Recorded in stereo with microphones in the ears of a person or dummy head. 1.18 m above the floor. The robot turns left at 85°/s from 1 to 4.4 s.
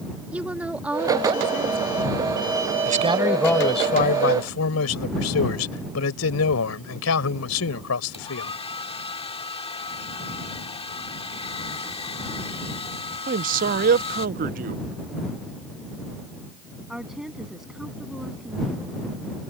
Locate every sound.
0.3 s a woman speaking: 5° right; by 2.1 s 100° right
2.9 s a man speaking: 135° right; by 8.5 s 95° left
8.1 s a hair dryer: 30° left (ahead or behind)
13.3 s a man speaking: 45° right (ahead or behind)
16.9 s a woman speaking: 5° right (ahead or behind)